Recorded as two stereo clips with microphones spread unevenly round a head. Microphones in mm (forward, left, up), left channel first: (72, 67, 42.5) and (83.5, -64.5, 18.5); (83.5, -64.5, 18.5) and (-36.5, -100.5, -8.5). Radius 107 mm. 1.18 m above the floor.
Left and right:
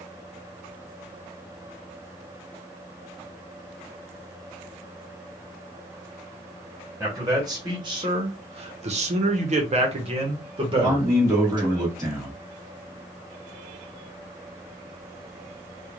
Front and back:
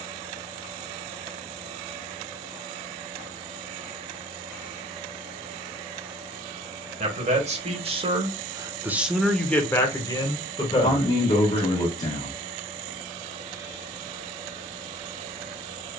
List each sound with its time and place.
7.0 s a man speaking: 155° right, 1.2 m; by 11.8 s 30° right, 1.7 m
10.8 s a man speaking: 15° right, 1.3 m